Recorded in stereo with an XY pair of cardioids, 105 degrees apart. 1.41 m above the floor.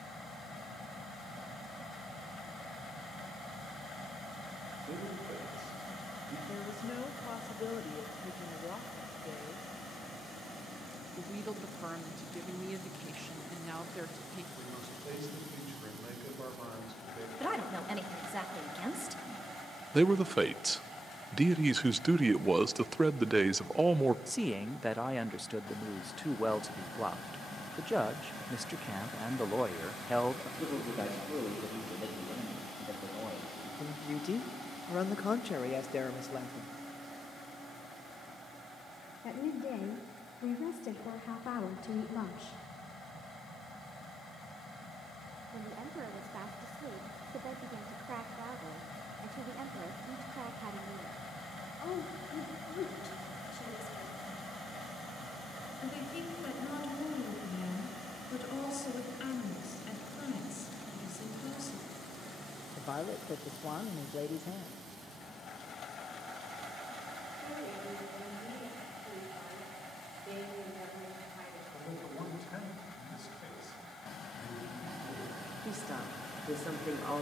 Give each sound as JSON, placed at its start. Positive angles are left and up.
{"t": 4.9, "sound": "a man speaking", "azimuth_deg": -50, "distance_m": 3.0}
{"t": 6.5, "sound": "a woman speaking", "azimuth_deg": 40, "distance_m": 1.1}
{"t": 11.2, "sound": "a woman speaking", "azimuth_deg": -15, "distance_m": 1.1}
{"t": 14.5, "sound": "a man speaking", "azimuth_deg": -30, "distance_m": 5.5}
{"t": 17.4, "sound": "a woman speaking", "azimuth_deg": -10, "distance_m": 2.5}
{"t": 19.9, "sound": "a man speaking", "azimuth_deg": -20, "distance_m": 0.5}
{"t": 24.3, "sound": "a man speaking", "azimuth_deg": -5, "distance_m": 0.8}
{"t": 30.6, "sound": "a man speaking", "azimuth_deg": 0, "distance_m": 2.5}
{"t": 33.8, "sound": "a man speaking", "azimuth_deg": 35, "distance_m": 1.2}
{"t": 39.2, "sound": "a woman speaking", "azimuth_deg": 65, "distance_m": 1.5}
{"t": 45.5, "sound": "a woman speaking", "azimuth_deg": -55, "distance_m": 1.2}
{"t": 51.8, "sound": "a woman speaking", "azimuth_deg": 55, "distance_m": 3.0}
{"t": 55.8, "sound": "a woman speaking", "azimuth_deg": 40, "distance_m": 6.5}
{"t": 62.8, "sound": "a man speaking", "azimuth_deg": 40, "distance_m": 1.0}
{"t": 67.4, "sound": "a woman speaking", "azimuth_deg": -40, "distance_m": 5.5}
{"t": 71.7, "sound": "a man speaking", "azimuth_deg": 35, "distance_m": 7.5}
{"t": 75.7, "sound": "a woman speaking", "azimuth_deg": -15, "distance_m": 2.5}